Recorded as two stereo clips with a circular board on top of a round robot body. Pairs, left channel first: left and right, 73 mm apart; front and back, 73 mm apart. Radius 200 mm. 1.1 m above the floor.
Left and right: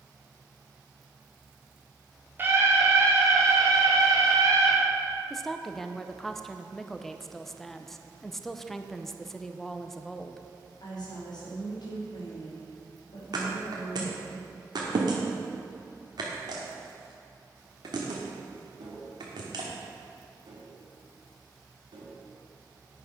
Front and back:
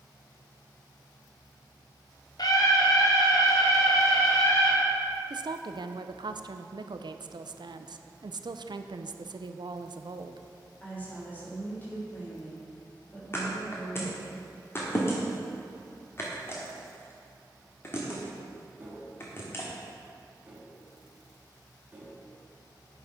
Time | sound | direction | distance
2.4 | a scream | 25° right | 3 m
5.3 | a woman speaking | straight behind | 0.8 m
10.8 | a woman speaking | 65° left | 4 m
13.3 | a thud | 55° right | 1.3 m
18.8 | tapping | 110° right | 2 m